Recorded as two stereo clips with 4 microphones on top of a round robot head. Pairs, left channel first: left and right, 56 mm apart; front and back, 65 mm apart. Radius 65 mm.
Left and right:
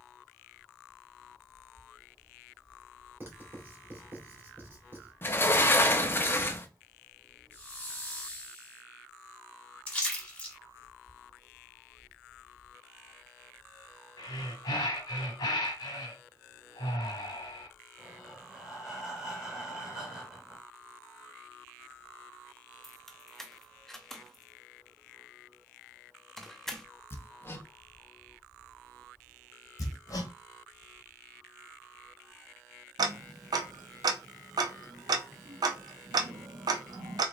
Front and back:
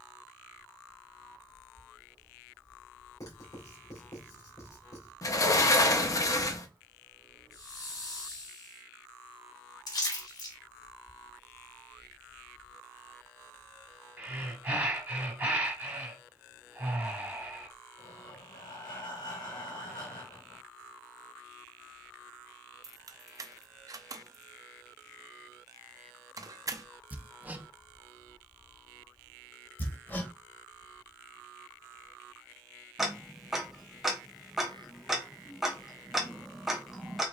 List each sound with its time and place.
3.2 s writing: 40° right, 2.5 m
5.2 s a sliding door: 35° left, 0.8 m
7.5 s a hiss: 25° left, 1.7 m
9.9 s a splash: 15° left, 2 m
14.2 s breathing: 110° left, 1.3 m
18.0 s breathing: 15° right, 2 m
22.8 s keys jangling: 170° left, 0.6 m
27.1 s hammering: 120° left, 0.8 m
29.8 s hammering: 60° left, 1.2 m
33.0 s ticking: 95° right, 0.7 m